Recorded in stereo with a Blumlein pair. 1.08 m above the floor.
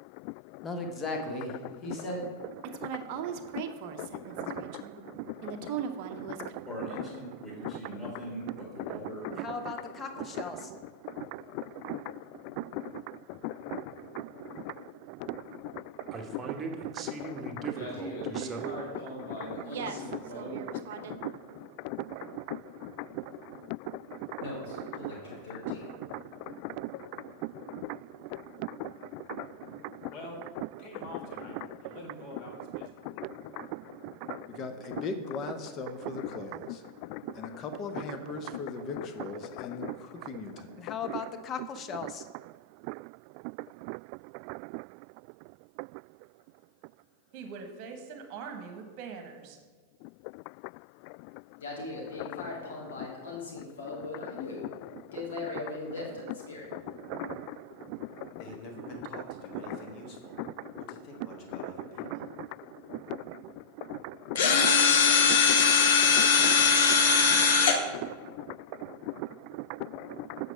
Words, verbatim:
Not exactly. He said... It's what I've always prayed for, said Missus Rachel, in the tone of one who is... For an instant, we could see nothing but the water. How about the cockle shells? I find it exceedingly difficult to settle... Yes, Sylvia responded. Notes to Lecture thirteen. Well, came off tonight. Let him go about his business. We got a big Gladstone for the clothes, and a couple of hampers for the victuals and the cooking utensils. And how about the cockle shells? He would have faced an army with banners. The idea of being fired upon by an unseen foe who gives Larry a new lift in the spirit. They had never been taught to do anything useful, or to think much about other people.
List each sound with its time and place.
0.6 s a man speaking: 20° left, 0.8 m; by 2.4 s 35° left, 2.5 m
2.6 s a woman speaking: 45° right, 0.6 m
6.7 s a man speaking: 15° left, 2.5 m
9.3 s a woman speaking: 20° left, 0.9 m
16.1 s a man speaking: 20° right, 1.1 m
17.8 s a man speaking: 55° left, 1.8 m
19.6 s a woman speaking: 60° right, 0.7 m
24.4 s a man speaking: 60° left, 3.5 m
30.1 s a man speaking: 40° left, 1.7 m
34.5 s a man speaking: 35° left, 0.8 m
40.8 s a woman speaking: 30° left, 0.6 m
47.3 s a woman speaking: 40° right, 1.2 m
51.6 s a man speaking: 60° left, 2 m
58.4 s a man speaking: 40° left, 1.6 m
64.3 s a drill: 55° left, 0.8 m